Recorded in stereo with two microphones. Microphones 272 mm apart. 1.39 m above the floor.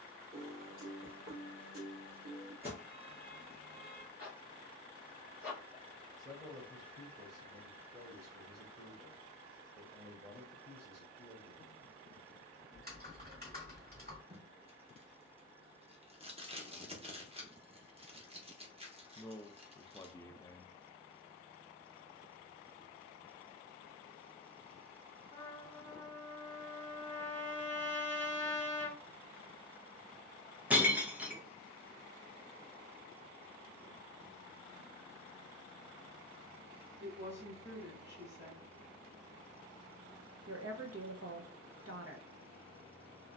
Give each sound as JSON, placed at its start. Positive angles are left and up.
{"t": 0.3, "sound": "a piano", "side_deg": -50, "distance_m": 2.0}
{"t": 2.6, "sound": "an alarm", "side_deg": -20, "distance_m": 1.7}
{"t": 4.2, "sound": "a zipper", "side_deg": -35, "distance_m": 1.9}
{"t": 6.2, "sound": "a man speaking", "side_deg": -25, "distance_m": 1.4}
{"t": 12.7, "sound": "typing on a keyboard", "side_deg": -35, "distance_m": 1.5}
{"t": 14.3, "sound": "tape being pulled", "side_deg": -20, "distance_m": 0.8}
{"t": 19.1, "sound": "a man speaking", "side_deg": 10, "distance_m": 0.5}
{"t": 25.3, "sound": "a trumpet", "side_deg": 5, "distance_m": 1.3}
{"t": 30.7, "sound": "breaking glass", "side_deg": -5, "distance_m": 0.6}
{"t": 37.0, "sound": "a woman speaking", "side_deg": -40, "distance_m": 2.5}
{"t": 40.5, "sound": "a woman speaking", "side_deg": -55, "distance_m": 0.7}